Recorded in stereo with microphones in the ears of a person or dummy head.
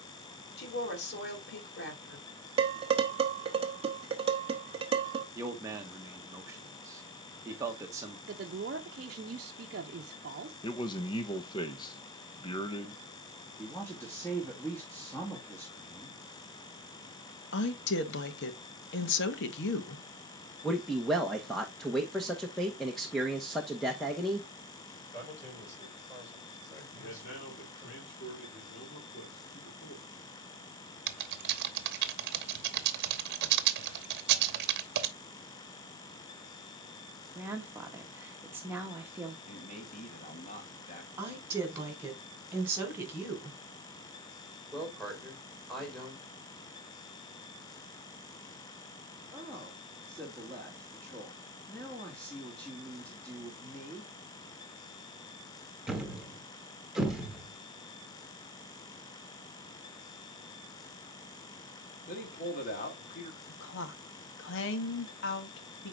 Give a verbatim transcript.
She wore a soiled pink wrapper. The old man remained motionless. He felt that some... That the glorification you speak of is false? It was an evil face, bearded. He wanted to save at least some of his fame. I did like it, and so did you. Would it be well, I thought, to wait for such a fate and experience such a death agony? Simultaneously, the now been transferred at his own request to the court. Grandfather, it's now I feel... And it may be that I'll not be back. I did like it, and so did you. Well, partner, I don't. Oh, said the lad to the troll. Now I see what you mean to do with me. Then he pulled it out, and Peter... The clock clanged out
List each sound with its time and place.
0.6 s a woman speaking: 65° left (ahead or behind), 3 m
2.6 s dishes clattering: 30° right (ahead or behind), 0.7 m
5.3 s a man speaking: 10° right (ahead or behind), 1.1 m
8.3 s a woman speaking: 50° right (ahead or behind), 0.8 m
10.6 s a man speaking: 25° left (ahead or behind), 0.8 m
13.6 s a woman speaking: 15° left (ahead or behind), 2 m
17.5 s a woman speaking: 65° left (ahead or behind), 1.2 m
20.6 s a man speaking: centre (ahead or behind), 0.9 m
25.1 s a man speaking: 20° left (ahead or behind), 4.5 m
26.9 s a man speaking: 55° left (ahead or behind), 3 m
31.1 s typing on a keyboard: 65° right (ahead or behind), 0.9 m
37.4 s a woman speaking: 10° right (ahead or behind), 1.4 m
39.5 s a man speaking: 40° left (ahead or behind), 1.9 m
41.2 s a woman speaking: 10° right (ahead or behind), 4 m
44.7 s a woman speaking: 5° left (ahead or behind), 3.5 m
49.3 s a man speaking: 10° left (ahead or behind), 2 m
55.9 s a thud: centre (ahead or behind), 1.2 m
62.1 s a man speaking: 50° left (ahead or behind), 2 m
63.5 s a woman speaking: 75° left (ahead or behind), 1.3 m